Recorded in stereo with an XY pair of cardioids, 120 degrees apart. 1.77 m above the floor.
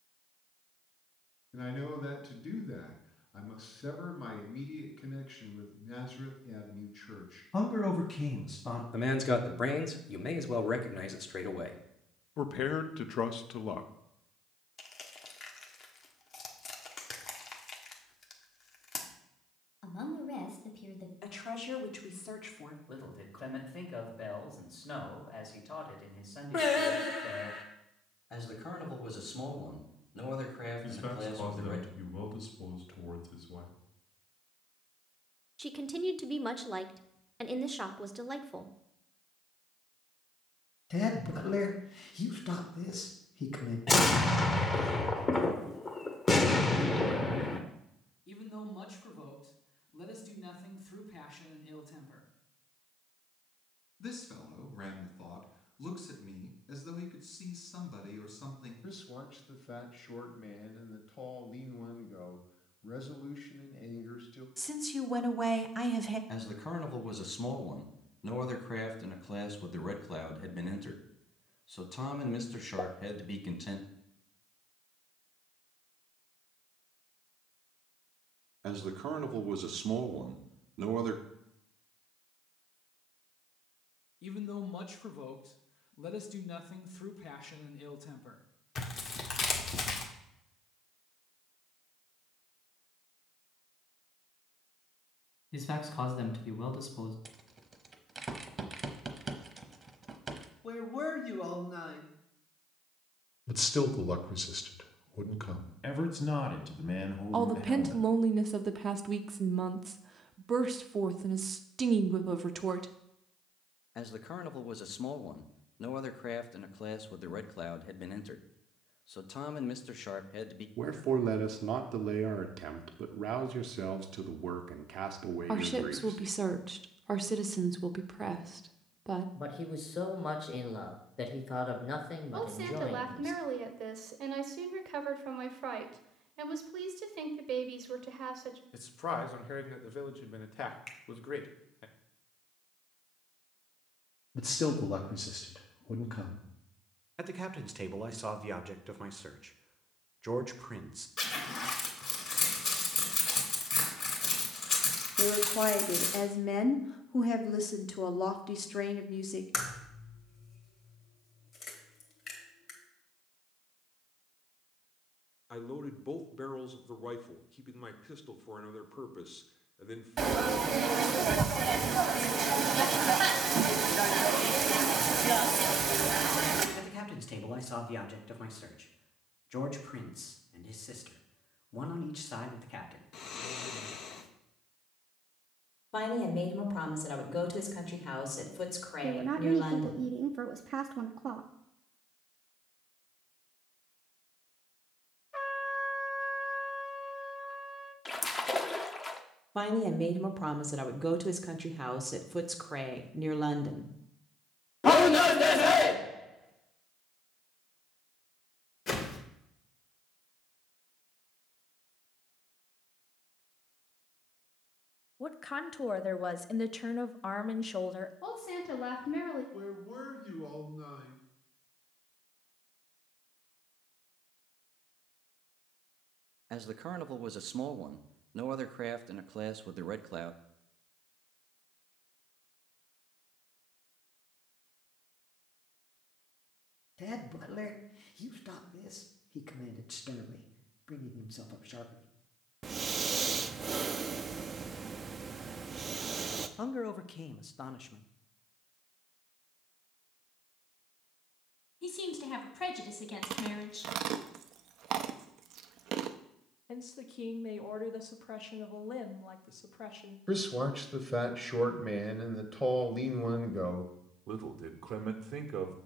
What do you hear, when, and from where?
1.5 s a man speaking: 50° left, 2.5 m
7.5 s a man speaking: 40° left, 1.8 m
8.9 s a man speaking: 50° left, 1.3 m
12.4 s a man speaking: 65° left, 0.8 m
14.8 s crushing: 45° left, 1.2 m
19.8 s a woman speaking: 50° left, 2 m
21.2 s a woman speaking: 65° left, 1.8 m
22.9 s a man speaking: 55° left, 2 m
26.5 s singing: 60° left, 2 m
28.3 s a man speaking: 50° left, 2.5 m
30.8 s a man speaking: 50° left, 2.5 m
35.6 s a woman speaking: 5° right, 0.8 m
40.9 s a man speaking: 50° left, 2 m
43.9 s an explosion: 25° left, 1.1 m
48.3 s a man speaking: 50° left, 2.5 m
54.0 s a man speaking: 50° left, 2.5 m
58.8 s a man speaking: 45° left, 1.8 m
64.6 s a woman speaking: straight ahead, 1.0 m
66.3 s a man speaking: 30° left, 1.6 m
72.8 s a pop: 30° left, 0.7 m
78.6 s a man speaking: 70° right, 0.8 m
84.2 s a man speaking: 65° left, 1.0 m
88.8 s tearing paper: 50° left, 1.4 m
95.5 s a man speaking: 45° left, 2.0 m
97.2 s a rattle: 25° right, 1.0 m
100.6 s a man speaking: 50° left, 2 m
103.5 s a man speaking: 30° left, 1.2 m
105.8 s a man speaking: 40° left, 1.7 m
107.3 s a woman speaking: 35° right, 0.7 m
114.0 s a man speaking: 60° left, 0.7 m
120.8 s a man speaking: 65° right, 0.8 m
125.5 s a woman speaking: 20° right, 0.7 m
129.3 s a man speaking: 45° left, 1.5 m
132.3 s a woman speaking: 65° right, 1.1 m
138.7 s a man speaking: 65° left, 1.1 m
140.9 s a finger snap: 30° left, 1.6 m
144.3 s a man speaking: 50° left, 1.0 m
147.2 s a man speaking: 15° right, 0.9 m
151.2 s a zipper: 50° left, 2.5 m
155.2 s a woman speaking: 45° left, 1.1 m
159.5 s a crack: 50° left, 2.0 m
165.5 s a man speaking: 30° left, 1.0 m
170.2 s frying: 45° right, 1.1 m
176.8 s a man speaking: 65° left, 1.6 m
183.1 s snoring: 65° left, 0.9 m
185.9 s a woman speaking: 60° left, 2.5 m
189.0 s a woman speaking: 50° right, 0.6 m
195.3 s a trumpet: 10° left, 0.8 m
198.1 s a splash: 20° left, 0.8 m
199.6 s a woman speaking: 5° right, 0.8 m
204.8 s a shout: 40° left, 1.1 m
208.9 s a whoosh: 50° left, 1.9 m
215.2 s a woman speaking: 30° left, 0.7 m
218.2 s a woman speaking: 65° left, 1.4 m
219.5 s a man speaking: 45° left, 2.5 m
226.5 s a man speaking: 70° right, 0.5 m
237.0 s a man speaking: 55° left, 1.1 m
242.6 s breathing: 35° right, 0.5 m
246.6 s a man speaking: 40° left, 0.7 m
251.8 s a woman speaking: 45° left, 2.0 m
253.2 s chewing: 70° right, 0.5 m
256.7 s a woman speaking: 65° left, 1.1 m
260.3 s a man speaking: 5° left, 1.0 m
264.3 s a man speaking: 65° right, 1.0 m